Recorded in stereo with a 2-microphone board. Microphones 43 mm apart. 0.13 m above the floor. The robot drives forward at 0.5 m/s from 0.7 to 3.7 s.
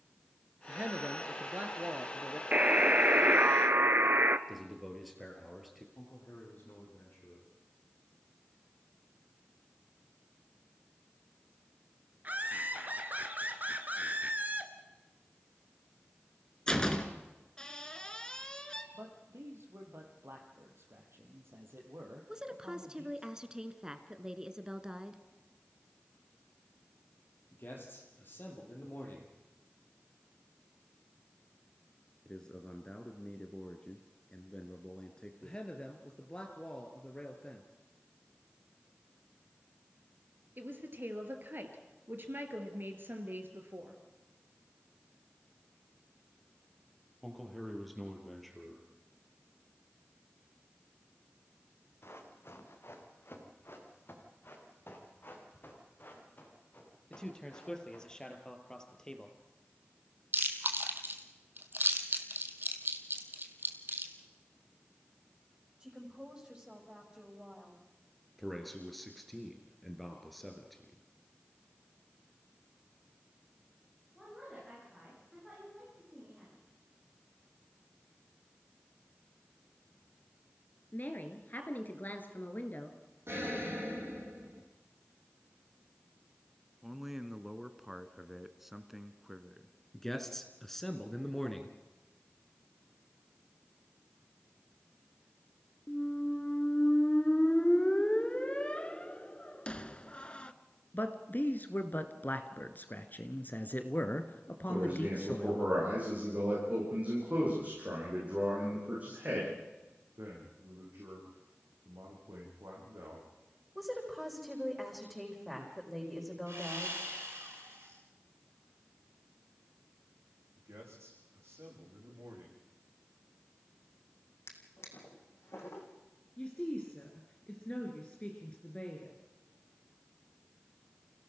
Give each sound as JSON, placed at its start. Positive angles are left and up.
{"t": 0.7, "sound": "a man speaking", "side_deg": -45, "distance_m": 1.6}
{"t": 2.5, "sound": "a buzzer", "side_deg": -30, "distance_m": 1.0}
{"t": 4.5, "sound": "a man speaking", "side_deg": 0, "distance_m": 2.0}
{"t": 6.0, "sound": "a man speaking", "side_deg": 50, "distance_m": 4.5}
{"t": 12.2, "sound": "laughter", "side_deg": -40, "distance_m": 2.0}
{"t": 16.7, "sound": "a door slam", "side_deg": 20, "distance_m": 1.6}
{"t": 18.9, "sound": "a man speaking", "side_deg": -65, "distance_m": 4.0}
{"t": 22.3, "sound": "a woman speaking", "side_deg": -15, "distance_m": 1.4}
{"t": 27.5, "sound": "a man speaking", "side_deg": 45, "distance_m": 5.0}
{"t": 32.2, "sound": "a man speaking", "side_deg": 20, "distance_m": 1.5}
{"t": 35.4, "sound": "a man speaking", "side_deg": 20, "distance_m": 2.0}
{"t": 40.6, "sound": "a woman speaking", "side_deg": -50, "distance_m": 3.0}
{"t": 47.2, "sound": "a man speaking", "side_deg": 0, "distance_m": 4.0}
{"t": 52.0, "sound": "running footsteps", "side_deg": 65, "distance_m": 4.0}
{"t": 57.1, "sound": "a man speaking", "side_deg": 20, "distance_m": 3.0}
{"t": 60.3, "sound": "chewing", "side_deg": -50, "distance_m": 1.8}
{"t": 65.8, "sound": "a woman speaking", "side_deg": -15, "distance_m": 6.0}
{"t": 68.4, "sound": "a man speaking", "side_deg": 0, "distance_m": 1.9}
{"t": 74.2, "sound": "a woman speaking", "side_deg": -5, "distance_m": 9.0}
{"t": 80.9, "sound": "a woman speaking", "side_deg": 45, "distance_m": 2.5}
{"t": 83.3, "sound": "an explosion", "side_deg": -65, "distance_m": 7.0}
{"t": 86.8, "sound": "a man speaking", "side_deg": -5, "distance_m": 1.1}
{"t": 89.9, "sound": "a man speaking", "side_deg": 10, "distance_m": 1.7}
{"t": 95.9, "sound": "a squeak", "side_deg": 25, "distance_m": 0.8}
{"t": 100.9, "sound": "a man speaking", "side_deg": 45, "distance_m": 1.6}
{"t": 104.7, "sound": "a man speaking", "side_deg": -35, "distance_m": 7.5}
{"t": 110.2, "sound": "a man speaking", "side_deg": -80, "distance_m": 6.0}
{"t": 113.8, "sound": "a woman speaking", "side_deg": 0, "distance_m": 6.5}
{"t": 116.5, "sound": "sawing", "side_deg": -85, "distance_m": 9.5}
{"t": 120.6, "sound": "a man speaking", "side_deg": -80, "distance_m": 8.5}
{"t": 124.5, "sound": "a drawer", "side_deg": 75, "distance_m": 4.0}
{"t": 126.4, "sound": "a woman speaking", "side_deg": 25, "distance_m": 2.5}